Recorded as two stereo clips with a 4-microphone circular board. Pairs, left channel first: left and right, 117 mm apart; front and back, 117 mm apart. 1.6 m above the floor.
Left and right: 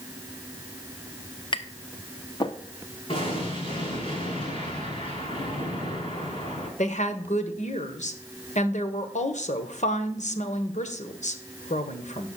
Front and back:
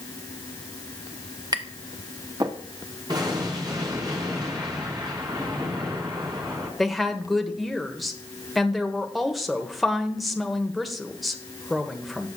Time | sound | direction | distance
1.5 | tapping | 130° left | 0.9 m
3.1 | an explosion | 130° left | 4 m
6.8 | a woman speaking | 90° left | 1.1 m